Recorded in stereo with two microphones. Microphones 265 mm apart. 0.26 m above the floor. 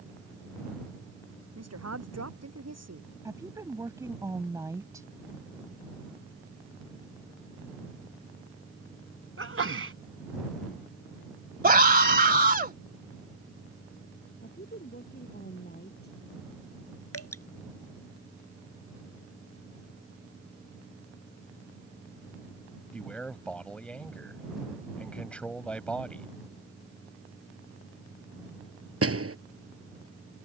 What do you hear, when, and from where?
1.6 s a woman speaking: 75° right (ahead or behind)
3.2 s a woman speaking: 15° right (ahead or behind)
9.4 s a sneeze: 55° right (ahead or behind)
11.6 s a scream: 35° right (ahead or behind)
14.4 s a woman speaking: 40° left (ahead or behind)
17.1 s dripping: 65° left (ahead or behind)
22.9 s a man speaking: 5° left (ahead or behind)
29.0 s a door slam: 60° right (ahead or behind)